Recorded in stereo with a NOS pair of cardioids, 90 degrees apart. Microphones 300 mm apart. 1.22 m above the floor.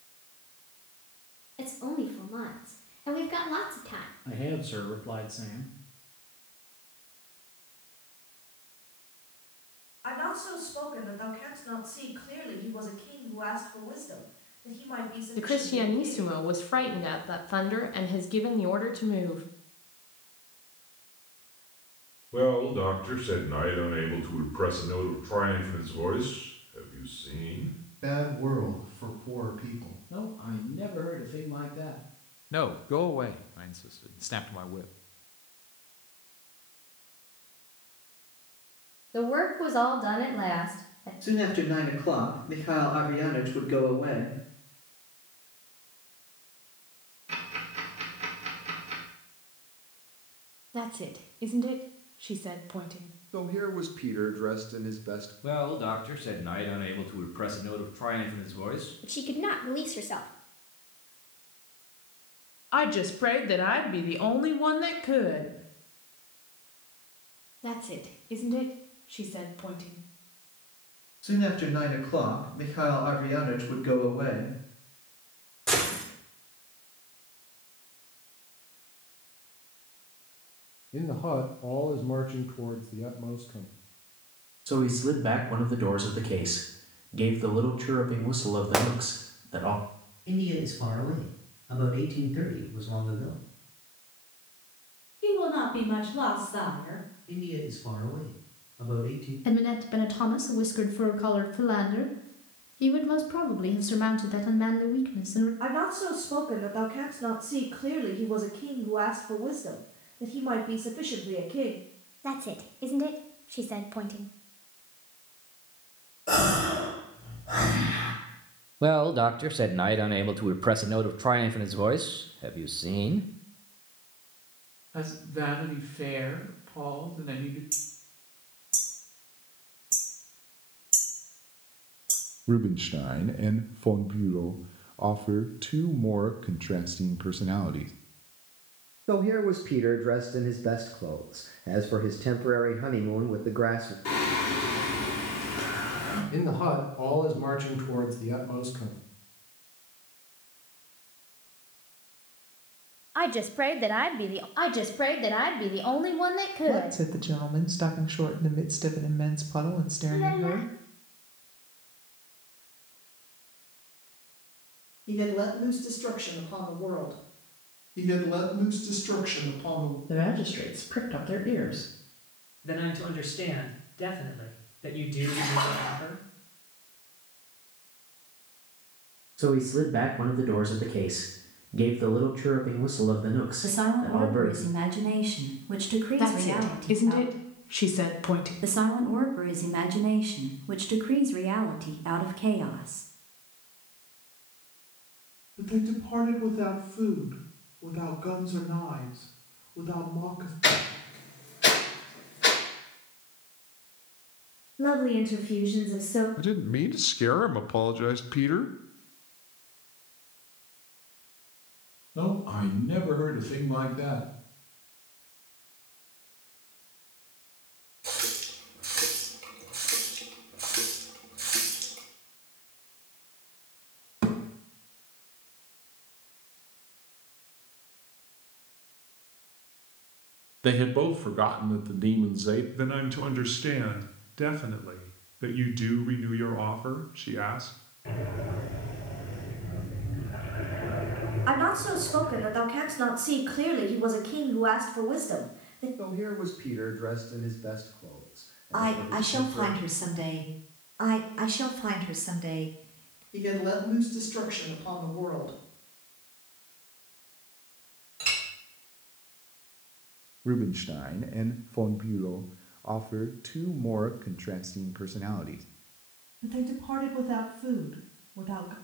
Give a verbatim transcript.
It's only four months, and we've got lots of time. I have, sir, replied Sam. I've not so spoken that thou canst not see clearly he was a king who asked for wisdom, that he might be... The Cristianissimo was frightened at that thunder and has given the order to move. Well, Doctor, said Knight, unable to repress a note of triumph in his voice, have you seen? Bad world for poor people. No, I never heard a thing like that. No, go away, I insisted, and snapped my whip. The work was all done at last. Soon after nine o'clock, Mikhail Averyanich would go away. That's it, isn't it? She said, pointing. So here was Peter, dressed in his best... Well, Doctor, said Knight, unable to repress a note of triumph in his voice. But she could not release herself. I just prayed that I'd be the only one that could. That's it, isn't it? She said, pointing. Soon after nine o'clock, Mikhail Averyanich would go away. In the hut, all is marching towards the utmost comfort. So he slid back one of the doors of the case, gave the little chirruping whistle of the hooks that all... India is far away. About eighteen thirty was long ago. He will not be much lost, sire. India is far away. About eighteen... And Minette Bennett Thomas, a whiskered fur-collared philander, he would most probably have surmounted that unmanly weakness and... I've not so spoken that thou canst not see clearly he was a king who asked for wisdom, that he might be sufficiently a king. That's it, isn't it? She said, pointing. Well, Doctor, said Knight, unable to repress a note of triumph in his voice, have you seen? Has Vanity Fair palled in any... Rubinstein and von Bülow offer two more contrasting personalities. So here was Peter, dressed in his best clothes, as for his temporary honeymoon with the grass... In the hut, all is marching towards the utmost comfort. I just prayed that I'd be the... I just prayed that I'd be the only one that could. What? Said the gentleman, stopping short in the midst of an immense puddle and staring at her. He had let loose destruction upon the world. He had let loose destruction upon the... The magistrates pricked up their ears. Then I'm to understand, definitely, that you do remember offer? So he slid back one of the doors of the case, gave the little chirruping whistle of the nooks. The silent orb is imagination, which decrees That's reality. It, isn't it? She said, pointing. The silent orb is imagination, which decrees reality out of chaos. But they departed without food, without guns or knives, without moccasins. Lovely interfusions of soap. I didn't mean to scare him, apologized Peter. No, I never heard a thing like that. They had both forgotten that the demons ate. Then I'm to understand, definitely, that you do renew your offer, she asked. I've not so spoken that thou canst not see clearly he was a king who asked for wisdom. That... So here was Peter, dressed in his best clothes. I, I shall find her someday. I, I shall find her someday. He had let loose destruction upon the world. Rubinstein and von Bülow offer two more contrasting personalities. But they departed without food, without...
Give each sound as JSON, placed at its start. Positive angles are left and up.
{"t": 1.6, "sound": "a woman speaking", "azimuth_deg": 20, "distance_m": 2.5}
{"t": 4.2, "sound": "a man speaking", "azimuth_deg": 15, "distance_m": 1.2}
{"t": 10.0, "sound": "a woman speaking", "azimuth_deg": 30, "distance_m": 3.5}
{"t": 15.4, "sound": "a woman speaking", "azimuth_deg": 50, "distance_m": 1.0}
{"t": 22.3, "sound": "a man speaking", "azimuth_deg": 10, "distance_m": 3.0}
{"t": 28.0, "sound": "a man speaking", "azimuth_deg": -45, "distance_m": 1.8}
{"t": 30.1, "sound": "a man speaking", "azimuth_deg": 40, "distance_m": 1.2}
{"t": 32.5, "sound": "a man speaking", "azimuth_deg": 50, "distance_m": 0.5}
{"t": 39.1, "sound": "a woman speaking", "azimuth_deg": 10, "distance_m": 2.5}
{"t": 41.2, "sound": "a man speaking", "azimuth_deg": 40, "distance_m": 3.5}
{"t": 47.3, "sound": "ticking", "azimuth_deg": -20, "distance_m": 1.7}
{"t": 50.7, "sound": "a woman speaking", "azimuth_deg": -15, "distance_m": 1.0}
{"t": 53.3, "sound": "a man speaking", "azimuth_deg": -60, "distance_m": 1.0}
{"t": 55.4, "sound": "a man speaking", "azimuth_deg": 70, "distance_m": 1.1}
{"t": 59.0, "sound": "a woman speaking", "azimuth_deg": 25, "distance_m": 1.2}
{"t": 62.7, "sound": "a woman speaking", "azimuth_deg": 60, "distance_m": 1.0}
{"t": 67.6, "sound": "a woman speaking", "azimuth_deg": 20, "distance_m": 1.6}
{"t": 71.2, "sound": "a man speaking", "azimuth_deg": 55, "distance_m": 2.5}
{"t": 75.7, "sound": "a gunshot", "azimuth_deg": 0, "distance_m": 2.0}
{"t": 80.9, "sound": "a man speaking", "azimuth_deg": 20, "distance_m": 0.8}
{"t": 84.7, "sound": "a man speaking", "azimuth_deg": -20, "distance_m": 1.9}
{"t": 88.7, "sound": "a gunshot", "azimuth_deg": 0, "distance_m": 0.9}
{"t": 90.3, "sound": "a man speaking", "azimuth_deg": 45, "distance_m": 4.0}
{"t": 95.2, "sound": "a woman speaking", "azimuth_deg": 50, "distance_m": 3.0}
{"t": 97.3, "sound": "a man speaking", "azimuth_deg": 25, "distance_m": 3.0}
{"t": 99.5, "sound": "a woman speaking", "azimuth_deg": 65, "distance_m": 1.0}
{"t": 105.6, "sound": "a woman speaking", "azimuth_deg": -20, "distance_m": 1.3}
{"t": 112.2, "sound": "a woman speaking", "azimuth_deg": -10, "distance_m": 1.1}
{"t": 116.3, "sound": "a gasp", "azimuth_deg": 25, "distance_m": 2.5}
{"t": 118.8, "sound": "a man speaking", "azimuth_deg": -15, "distance_m": 0.6}
{"t": 124.9, "sound": "a woman speaking", "azimuth_deg": -10, "distance_m": 2.0}
{"t": 127.7, "sound": "hammering", "azimuth_deg": -25, "distance_m": 1.3}
{"t": 132.5, "sound": "a man speaking", "azimuth_deg": -20, "distance_m": 0.6}
{"t": 139.1, "sound": "a man speaking", "azimuth_deg": -40, "distance_m": 0.7}
{"t": 144.1, "sound": "singing", "azimuth_deg": 60, "distance_m": 1.6}
{"t": 146.3, "sound": "a man speaking", "azimuth_deg": 70, "distance_m": 1.7}
{"t": 153.2, "sound": "a woman speaking", "azimuth_deg": -5, "distance_m": 0.5}
{"t": 154.6, "sound": "a woman speaking", "azimuth_deg": 15, "distance_m": 1.0}
{"t": 156.7, "sound": "a woman speaking", "azimuth_deg": -15, "distance_m": 1.0}
{"t": 160.1, "sound": "a child speaking", "azimuth_deg": 70, "distance_m": 0.7}
{"t": 165.1, "sound": "a woman speaking", "azimuth_deg": 50, "distance_m": 2.5}
{"t": 168.0, "sound": "a woman speaking", "azimuth_deg": 35, "distance_m": 3.0}
{"t": 170.1, "sound": "a woman speaking", "azimuth_deg": 25, "distance_m": 1.6}
{"t": 172.6, "sound": "a man speaking", "azimuth_deg": 45, "distance_m": 2.5}
{"t": 175.2, "sound": "a splash", "azimuth_deg": 35, "distance_m": 3.5}
{"t": 179.4, "sound": "a man speaking", "azimuth_deg": -35, "distance_m": 1.1}
{"t": 183.6, "sound": "a woman speaking", "azimuth_deg": -65, "distance_m": 1.6}
{"t": 186.2, "sound": "a woman speaking", "azimuth_deg": 60, "distance_m": 1.3}
{"t": 188.6, "sound": "a woman speaking", "azimuth_deg": -60, "distance_m": 1.2}
{"t": 195.6, "sound": "a woman speaking", "azimuth_deg": 40, "distance_m": 3.5}
{"t": 200.6, "sound": "a whoosh", "azimuth_deg": 40, "distance_m": 1.2}
{"t": 204.8, "sound": "a woman speaking", "azimuth_deg": 25, "distance_m": 1.2}
{"t": 206.4, "sound": "a man speaking", "azimuth_deg": 65, "distance_m": 0.6}
{"t": 212.2, "sound": "a man speaking", "azimuth_deg": 50, "distance_m": 1.9}
{"t": 218.0, "sound": "a running tap", "azimuth_deg": -30, "distance_m": 1.5}
{"t": 224.2, "sound": "a thud", "azimuth_deg": -70, "distance_m": 1.6}
{"t": 230.6, "sound": "a man speaking", "azimuth_deg": -45, "distance_m": 0.9}
{"t": 232.7, "sound": "a man speaking", "azimuth_deg": -50, "distance_m": 1.1}
{"t": 238.1, "sound": "breathing", "azimuth_deg": 50, "distance_m": 3.5}
{"t": 241.5, "sound": "a woman speaking", "azimuth_deg": -50, "distance_m": 1.8}
{"t": 246.0, "sound": "a man speaking", "azimuth_deg": -10, "distance_m": 2.5}
{"t": 248.7, "sound": "a woman speaking", "azimuth_deg": -20, "distance_m": 2.5}
{"t": 251.0, "sound": "a woman speaking", "azimuth_deg": -30, "distance_m": 1.5}
{"t": 253.3, "sound": "a woman speaking", "azimuth_deg": 35, "distance_m": 4.0}
{"t": 258.2, "sound": "a clink", "azimuth_deg": -30, "distance_m": 2.5}
{"t": 260.4, "sound": "a man speaking", "azimuth_deg": -10, "distance_m": 0.6}
{"t": 266.4, "sound": "a woman speaking", "azimuth_deg": -70, "distance_m": 1.5}